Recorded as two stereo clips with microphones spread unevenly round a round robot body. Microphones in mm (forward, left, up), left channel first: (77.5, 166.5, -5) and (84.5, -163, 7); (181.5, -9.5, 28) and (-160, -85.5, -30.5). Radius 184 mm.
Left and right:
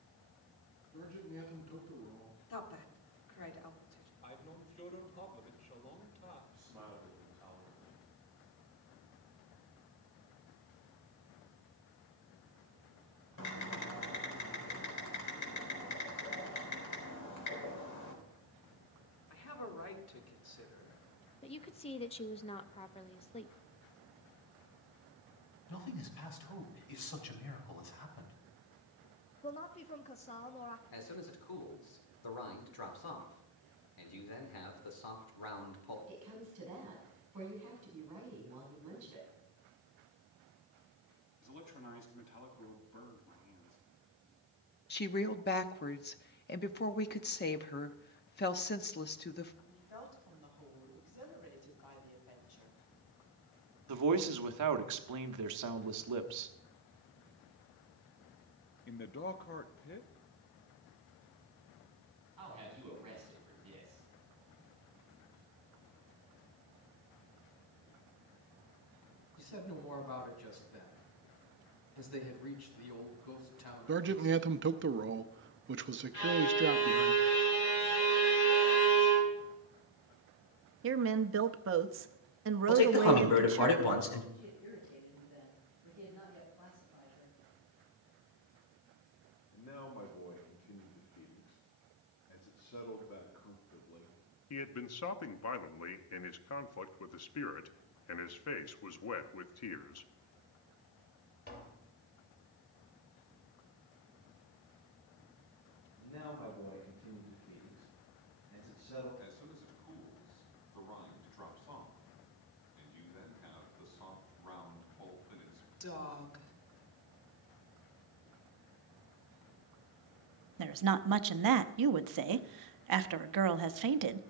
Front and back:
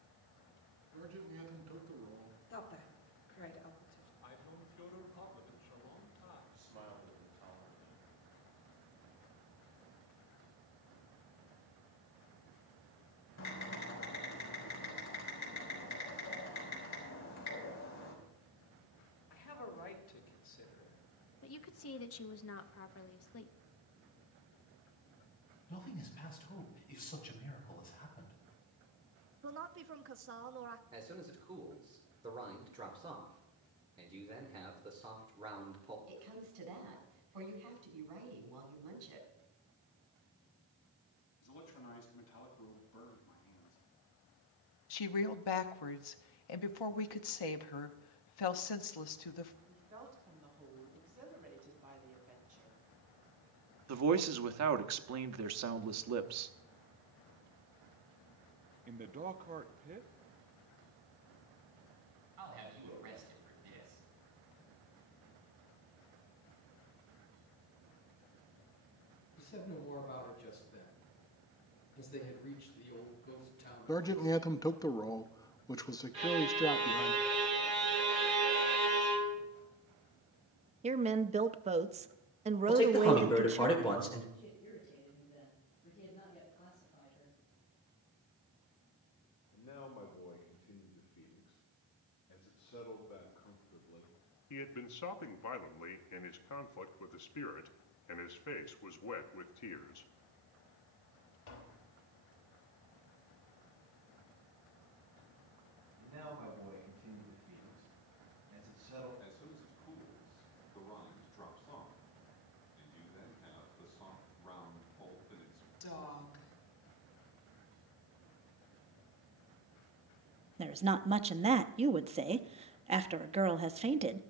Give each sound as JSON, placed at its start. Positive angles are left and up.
{"t": 0.9, "sound": "a man speaking", "azimuth_deg": 160, "distance_m": 8.0}
{"t": 2.5, "sound": "a woman speaking", "azimuth_deg": 75, "distance_m": 2.5}
{"t": 4.2, "sound": "a man speaking", "azimuth_deg": 20, "distance_m": 3.5}
{"t": 6.5, "sound": "a man speaking", "azimuth_deg": 180, "distance_m": 4.0}
{"t": 13.4, "sound": "typing on a keyboard", "azimuth_deg": 65, "distance_m": 4.0}
{"t": 19.3, "sound": "a man speaking", "azimuth_deg": 55, "distance_m": 2.5}
{"t": 21.4, "sound": "a woman speaking", "azimuth_deg": 40, "distance_m": 0.7}
{"t": 25.7, "sound": "a man speaking", "azimuth_deg": 80, "distance_m": 3.5}
{"t": 29.4, "sound": "a woman speaking", "azimuth_deg": 155, "distance_m": 0.7}
{"t": 30.9, "sound": "a man speaking", "azimuth_deg": 115, "distance_m": 2.5}
{"t": 36.1, "sound": "a woman speaking", "azimuth_deg": -160, "distance_m": 5.0}
{"t": 41.4, "sound": "a man speaking", "azimuth_deg": 60, "distance_m": 5.0}
{"t": 44.9, "sound": "a woman speaking", "azimuth_deg": 35, "distance_m": 0.9}
{"t": 49.7, "sound": "a woman speaking", "azimuth_deg": 120, "distance_m": 4.5}
{"t": 53.9, "sound": "a man speaking", "azimuth_deg": -130, "distance_m": 1.0}
{"t": 58.9, "sound": "a man speaking", "azimuth_deg": 140, "distance_m": 0.5}
{"t": 62.4, "sound": "a man speaking", "azimuth_deg": -165, "distance_m": 6.5}
{"t": 69.4, "sound": "a man speaking", "azimuth_deg": 80, "distance_m": 5.5}
{"t": 73.9, "sound": "a man speaking", "azimuth_deg": -75, "distance_m": 0.7}
{"t": 76.1, "sound": "a violin", "azimuth_deg": 115, "distance_m": 8.0}
{"t": 80.8, "sound": "a woman speaking", "azimuth_deg": -120, "distance_m": 0.6}
{"t": 82.7, "sound": "a man speaking", "azimuth_deg": 90, "distance_m": 2.0}
{"t": 84.3, "sound": "a man speaking", "azimuth_deg": 85, "distance_m": 6.0}
{"t": 89.5, "sound": "a man speaking", "azimuth_deg": 60, "distance_m": 2.0}
{"t": 94.5, "sound": "a man speaking", "azimuth_deg": 60, "distance_m": 1.1}
{"t": 101.5, "sound": "tapping", "azimuth_deg": 30, "distance_m": 3.0}
{"t": 106.0, "sound": "a man speaking", "azimuth_deg": 145, "distance_m": 7.0}
{"t": 109.2, "sound": "a man speaking", "azimuth_deg": 95, "distance_m": 6.0}
{"t": 115.8, "sound": "a woman speaking", "azimuth_deg": 50, "distance_m": 3.0}
{"t": 120.6, "sound": "a woman speaking", "azimuth_deg": -105, "distance_m": 0.7}